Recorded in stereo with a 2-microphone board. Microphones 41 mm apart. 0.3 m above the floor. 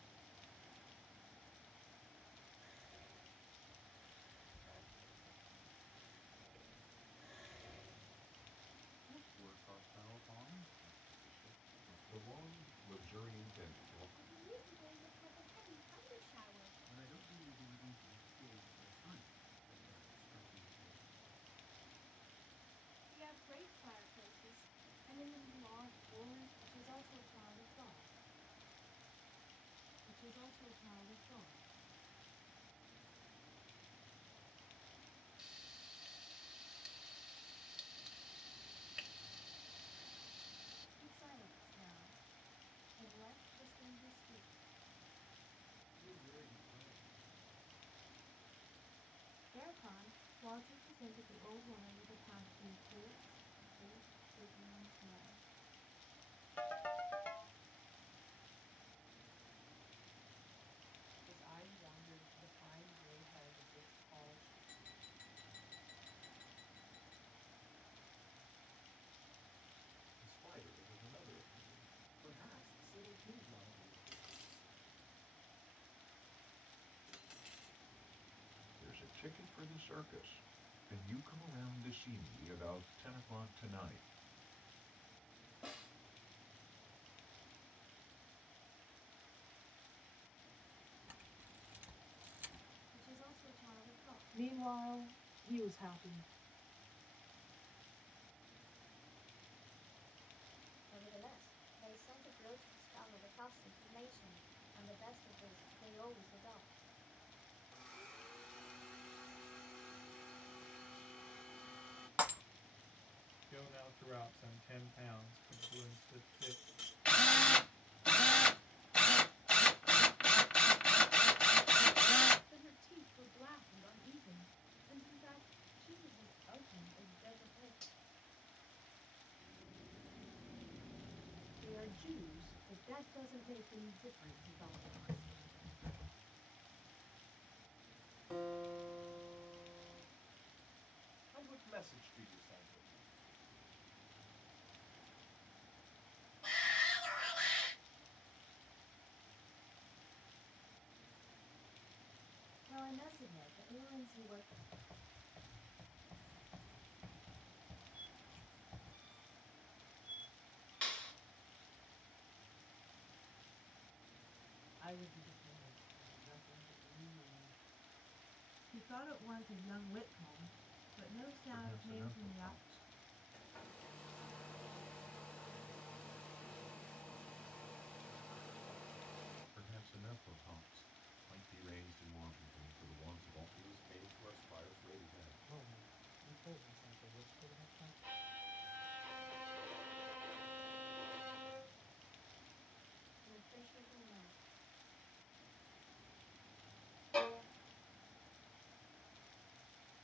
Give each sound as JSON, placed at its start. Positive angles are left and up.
{"t": 2.6, "sound": "whispering", "side_deg": 0, "distance_m": 1.0}
{"t": 9.1, "sound": "a man speaking", "side_deg": 0, "distance_m": 1.1}
{"t": 12.1, "sound": "a man speaking", "side_deg": 5, "distance_m": 1.7}
{"t": 14.2, "sound": "a woman speaking", "side_deg": -20, "distance_m": 1.0}
{"t": 16.9, "sound": "a man speaking", "side_deg": -30, "distance_m": 2.0}
{"t": 23.1, "sound": "a woman speaking", "side_deg": -30, "distance_m": 1.7}
{"t": 26.6, "sound": "a woman speaking", "side_deg": 15, "distance_m": 1.3}
{"t": 30.1, "sound": "a woman speaking", "side_deg": 5, "distance_m": 1.5}
{"t": 35.4, "sound": "frying", "side_deg": -15, "distance_m": 0.5}
{"t": 41.0, "sound": "a woman speaking", "side_deg": 25, "distance_m": 1.6}
{"t": 46.0, "sound": "a man speaking", "side_deg": -10, "distance_m": 1.6}
{"t": 49.5, "sound": "a woman speaking", "side_deg": -35, "distance_m": 1.5}
{"t": 52.6, "sound": "a woman speaking", "side_deg": -30, "distance_m": 1.9}
{"t": 56.6, "sound": "a ringtone", "side_deg": 45, "distance_m": 0.6}
{"t": 61.3, "sound": "a woman speaking", "side_deg": -25, "distance_m": 1.8}
{"t": 64.7, "sound": "tapping", "side_deg": -40, "distance_m": 1.2}
{"t": 70.2, "sound": "a man speaking", "side_deg": -45, "distance_m": 1.3}
{"t": 72.2, "sound": "a man speaking", "side_deg": -45, "distance_m": 1.3}
{"t": 74.1, "sound": "cutlery clinking", "side_deg": -20, "distance_m": 0.7}
{"t": 78.8, "sound": "a man speaking", "side_deg": -45, "distance_m": 1.3}
{"t": 85.6, "sound": "a snare drum", "side_deg": -20, "distance_m": 1.0}
{"t": 91.1, "sound": "a camera shutter", "side_deg": -65, "distance_m": 0.5}
{"t": 92.9, "sound": "a woman speaking", "side_deg": 5, "distance_m": 1.5}
{"t": 94.3, "sound": "a woman speaking", "side_deg": -15, "distance_m": 0.9}
{"t": 100.9, "sound": "a woman speaking", "side_deg": 25, "distance_m": 1.1}
{"t": 107.7, "sound": "a blender", "side_deg": 10, "distance_m": 1.3}
{"t": 112.2, "sound": "breaking glass", "side_deg": -45, "distance_m": 1.3}
{"t": 113.5, "sound": "a man speaking", "side_deg": 20, "distance_m": 1.5}
{"t": 115.5, "sound": "a clink", "side_deg": -15, "distance_m": 0.8}
{"t": 117.0, "sound": "a drill", "side_deg": 25, "distance_m": 0.7}
{"t": 122.5, "sound": "a woman speaking", "side_deg": 20, "distance_m": 0.9}
{"t": 127.8, "sound": "cutlery clinking", "side_deg": 20, "distance_m": 0.8}
{"t": 129.4, "sound": "a sliding door", "side_deg": 10, "distance_m": 0.6}
{"t": 131.6, "sound": "a woman speaking", "side_deg": -25, "distance_m": 1.3}
{"t": 134.3, "sound": "a cupboard door", "side_deg": -60, "distance_m": 0.6}
{"t": 138.3, "sound": "a guitar", "side_deg": 10, "distance_m": 1.8}
{"t": 141.3, "sound": "a man speaking", "side_deg": -25, "distance_m": 1.1}
{"t": 146.4, "sound": "a shout", "side_deg": 25, "distance_m": 1.7}
{"t": 152.7, "sound": "a woman speaking", "side_deg": 0, "distance_m": 1.5}
{"t": 154.5, "sound": "writing", "side_deg": -30, "distance_m": 1.5}
{"t": 157.9, "sound": "a squeak", "side_deg": -45, "distance_m": 1.1}
{"t": 160.8, "sound": "a clap", "side_deg": 30, "distance_m": 1.2}
{"t": 164.8, "sound": "a woman speaking", "side_deg": -30, "distance_m": 1.8}
{"t": 168.7, "sound": "a woman speaking", "side_deg": 25, "distance_m": 1.8}
{"t": 171.5, "sound": "a man speaking", "side_deg": -40, "distance_m": 1.4}
{"t": 173.3, "sound": "a hair dryer", "side_deg": 35, "distance_m": 0.9}
{"t": 179.6, "sound": "a man speaking", "side_deg": 20, "distance_m": 1.2}
{"t": 183.6, "sound": "a man speaking", "side_deg": 20, "distance_m": 1.6}
{"t": 185.4, "sound": "a man speaking", "side_deg": -35, "distance_m": 1.5}
{"t": 188.0, "sound": "a violin", "side_deg": -55, "distance_m": 0.9}
{"t": 193.2, "sound": "a woman speaking", "side_deg": -35, "distance_m": 1.1}
{"t": 197.1, "sound": "a violin", "side_deg": 20, "distance_m": 0.8}